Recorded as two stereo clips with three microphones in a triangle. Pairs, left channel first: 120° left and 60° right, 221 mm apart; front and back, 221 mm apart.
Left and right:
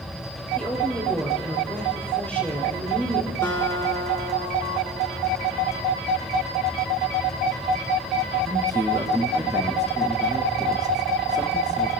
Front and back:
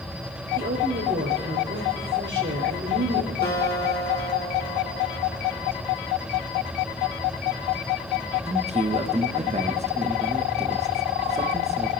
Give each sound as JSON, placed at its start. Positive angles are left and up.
{"t": 0.6, "sound": "a woman speaking", "azimuth_deg": -155, "distance_m": 4.0}
{"t": 3.4, "sound": "a guitar", "azimuth_deg": 40, "distance_m": 1.6}
{"t": 8.5, "sound": "a man speaking", "azimuth_deg": -130, "distance_m": 1.1}